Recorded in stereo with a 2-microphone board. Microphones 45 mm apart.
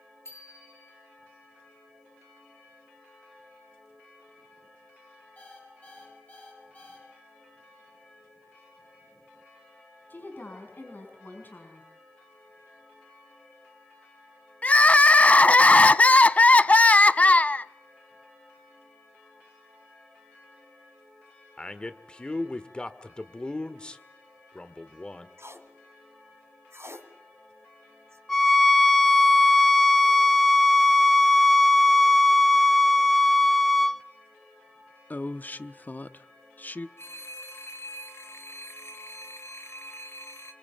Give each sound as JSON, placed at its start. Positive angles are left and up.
{"t": 0.2, "sound": "a bicycle bell", "side_deg": 80, "distance_m": 8.0}
{"t": 5.4, "sound": "an alarm clock", "side_deg": 35, "distance_m": 8.5}
{"t": 10.1, "sound": "a woman speaking", "side_deg": 45, "distance_m": 5.5}
{"t": 14.6, "sound": "crying", "side_deg": 30, "distance_m": 0.6}
{"t": 21.6, "sound": "a man speaking", "side_deg": 20, "distance_m": 1.6}
{"t": 25.4, "sound": "tape being pulled", "side_deg": -75, "distance_m": 2.0}
{"t": 28.3, "sound": "a violin", "side_deg": 10, "distance_m": 0.7}
{"t": 35.1, "sound": "a woman speaking", "side_deg": 40, "distance_m": 0.9}
{"t": 37.0, "sound": "a phone ringing", "side_deg": 75, "distance_m": 1.9}